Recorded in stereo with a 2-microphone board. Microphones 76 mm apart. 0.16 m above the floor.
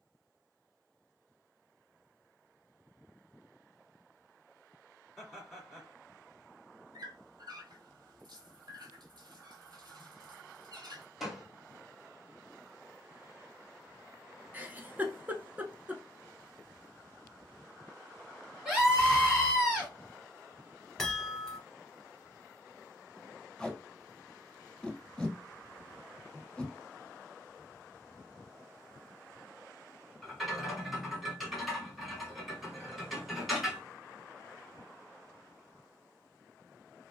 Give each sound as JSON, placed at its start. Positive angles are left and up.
{"t": 5.2, "sound": "laughter", "side_deg": -5, "distance_m": 1.6}
{"t": 6.9, "sound": "a squeak", "side_deg": -65, "distance_m": 0.7}
{"t": 11.2, "sound": "a gunshot", "side_deg": 0, "distance_m": 0.9}
{"t": 14.5, "sound": "a giggle", "side_deg": -25, "distance_m": 0.5}
{"t": 18.6, "sound": "a scream", "side_deg": -5, "distance_m": 2.0}
{"t": 21.0, "sound": "a chime", "side_deg": 10, "distance_m": 1.3}
{"t": 23.6, "sound": "tape being pulled", "side_deg": 10, "distance_m": 1.3}
{"t": 30.2, "sound": "a rattle", "side_deg": 0, "distance_m": 1.2}